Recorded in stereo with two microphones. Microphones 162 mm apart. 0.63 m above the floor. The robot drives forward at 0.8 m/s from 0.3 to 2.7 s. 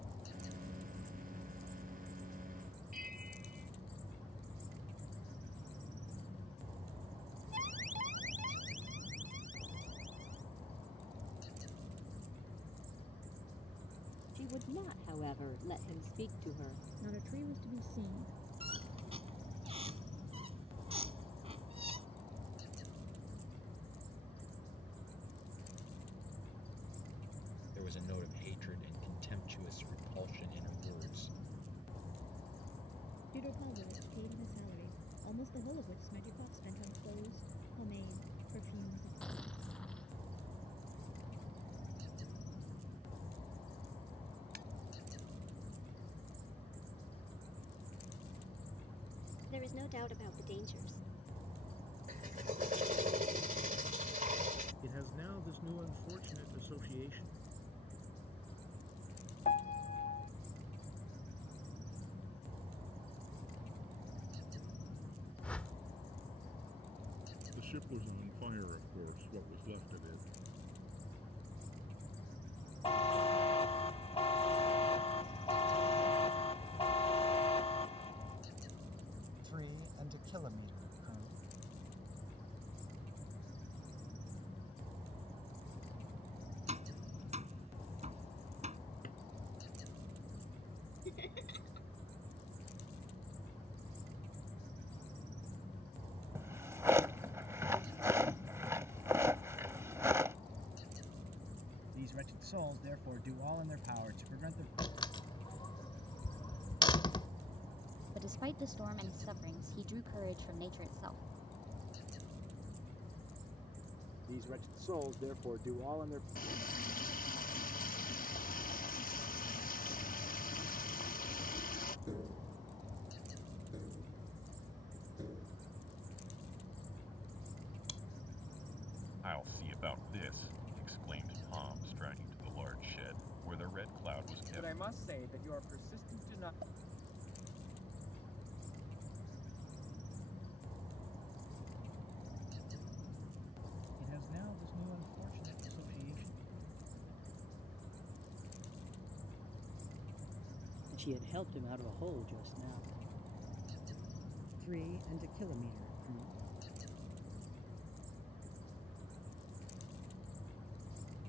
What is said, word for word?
She would not, however, let him speak to her. Not a tree was to be seen. There was a note of hatred and contemptuous repulsion in her words. Fyodor Pavlovitch paid him a salary, almost the whole of which Smerdyakov spent on clothes, pomade, perfumes, et cetera. There is no doubt about the dangers. It has now this new unfortunate association. The ship was on fire, of course, what was left of it. Three and a kilometer, Colonel. These wretched souls therefore do all in their power to prevent the... But despite the storm and his sufferings, he drew courage from nature itself. These wretched souls therefore do all in their... I'll see about this, exclaimed Tom, striding to the large shed where the Red Cloud was kept. But I must say that you are persistent enough... It has now this new unfortunate association connected with it. And she had helped him out of a hole just now. Three and a kilometer, Colonel.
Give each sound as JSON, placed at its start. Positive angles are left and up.
{"t": 2.9, "sound": "a bell", "side_deg": -55}
{"t": 7.5, "sound": "an alarm", "side_deg": -45}
{"t": 14.3, "sound": "a woman speaking", "side_deg": 40}
{"t": 17.0, "sound": "a woman speaking", "side_deg": -75}
{"t": 18.6, "sound": "a squeak", "side_deg": -35}
{"t": 27.8, "sound": "a man speaking", "side_deg": 75}
{"t": 33.3, "sound": "a woman speaking", "side_deg": 80}
{"t": 39.2, "sound": "an explosion", "side_deg": 5}
{"t": 44.5, "sound": "a ringtone", "side_deg": -70}
{"t": 49.5, "sound": "a woman speaking", "side_deg": 45}
{"t": 52.1, "sound": "a drill", "side_deg": -50}
{"t": 54.8, "sound": "a man speaking", "side_deg": -15}
{"t": 59.5, "sound": "a piano", "side_deg": 45}
{"t": 65.4, "sound": "a whoosh", "side_deg": 5}
{"t": 67.5, "sound": "a man speaking", "side_deg": -55}
{"t": 72.8, "sound": "a buzzer", "side_deg": 35}
{"t": 79.4, "sound": "a man speaking", "side_deg": -30}
{"t": 86.7, "sound": "tapping", "side_deg": -40}
{"t": 89.0, "sound": "a drawer", "side_deg": 55}
{"t": 91.0, "sound": "laughter", "side_deg": 70}
{"t": 96.3, "sound": "a drawer", "side_deg": -15}
{"t": 102.0, "sound": "a man speaking", "side_deg": -70}
{"t": 104.8, "sound": "a door slam", "side_deg": 30}
{"t": 108.2, "sound": "a woman speaking", "side_deg": -25}
{"t": 114.3, "sound": "a man speaking", "side_deg": -25}
{"t": 116.3, "sound": "a running tap", "side_deg": 55}
{"t": 122.1, "sound": "tapping", "side_deg": -20}
{"t": 127.9, "sound": "chewing", "side_deg": 35}
{"t": 129.2, "sound": "a man speaking", "side_deg": -10}
{"t": 134.6, "sound": "a woman speaking", "side_deg": 15}
{"t": 136.6, "sound": "a pop", "side_deg": -80}
{"t": 144.0, "sound": "a man speaking", "side_deg": -75}
{"t": 150.9, "sound": "a man speaking", "side_deg": -40}
{"t": 154.6, "sound": "a man speaking", "side_deg": -50}